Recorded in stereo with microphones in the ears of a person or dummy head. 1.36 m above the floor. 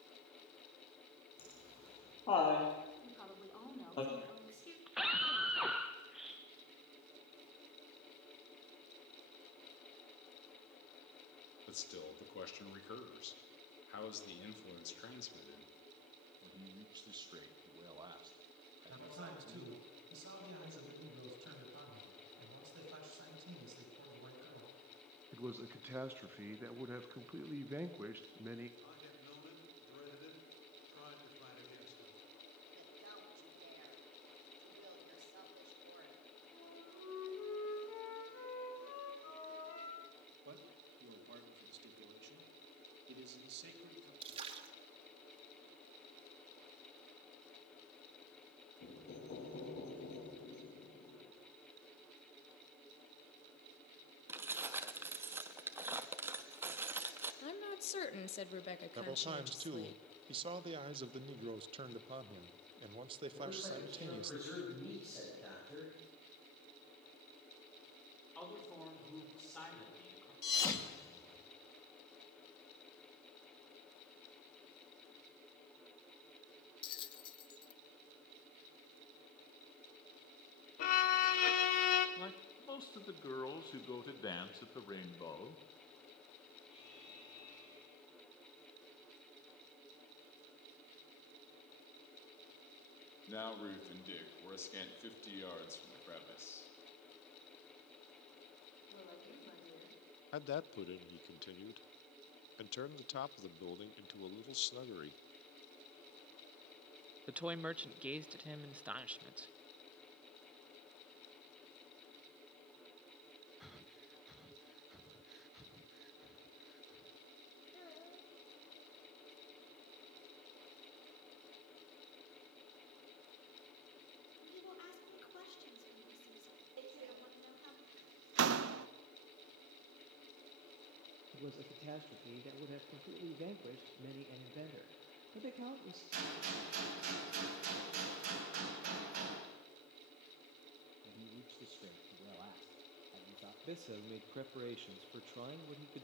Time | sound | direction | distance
1.4 | laughter | 30° left (ahead or behind) | 3 m
3.0 | a woman speaking | 5° left (ahead or behind) | 3.5 m
4.9 | a scream | 5° right (ahead or behind) | 1.0 m
11.7 | a man speaking | 70° left (ahead or behind) | 3 m
16.4 | a man speaking | 25° right (ahead or behind) | 1.7 m
18.9 | a man speaking | 85° right | 7.5 m
25.3 | a man speaking | 15° right (ahead or behind) | 0.9 m
28.8 | a man speaking | 85° left | 4.5 m
32.7 | a woman speaking | 75° right (ahead or behind) | 4.5 m
36.5 | a flute | 55° left (ahead or behind) | 8.5 m
40.5 | a man speaking | 65° right (ahead or behind) | 2.5 m
44.2 | a splash | 35° right (ahead or behind) | 2 m
48.8 | knocking | 80° left | 7 m
54.3 | keys jangling | 10° right (ahead or behind) | 1.0 m
57.4 | a woman speaking | 40° left (ahead or behind) | 1.3 m
59.0 | a man speaking | 30° right (ahead or behind) | 1.1 m
63.3 | a man speaking | 5° left (ahead or behind) | 8.5 m
68.3 | a man speaking | 5° left (ahead or behind) | 5.5 m
70.4 | a thud | 25° left (ahead or behind) | 2.5 m
76.8 | a bell | 35° left (ahead or behind) | 0.8 m
80.8 | a violin | 50° left (ahead or behind) | 1.3 m
82.2 | a man speaking | 20° left (ahead or behind) | 1.5 m
86.7 | a buzzer | 30° left (ahead or behind) | 5 m
93.3 | a man speaking | 20° left (ahead or behind) | 2 m
98.9 | a woman speaking | 45° left (ahead or behind) | 4.5 m
100.3 | a man speaking | 70° left (ahead or behind) | 0.5 m
107.3 | a woman speaking | 10° right (ahead or behind) | 0.6 m
113.6 | breathing | centre (ahead or behind) | 0.6 m
117.7 | a child speaking | 30° left (ahead or behind) | 1.4 m
124.4 | a woman speaking | 80° left | 4.5 m
126.8 | a door slam | 75° right (ahead or behind) | 0.8 m
131.3 | a man speaking | 40° right (ahead or behind) | 1.0 m
136.1 | a gunshot | 55° right (ahead or behind) | 3.5 m
141.0 | a man speaking | 30° right (ahead or behind) | 0.8 m
143.6 | a man speaking | 35° right (ahead or behind) | 0.8 m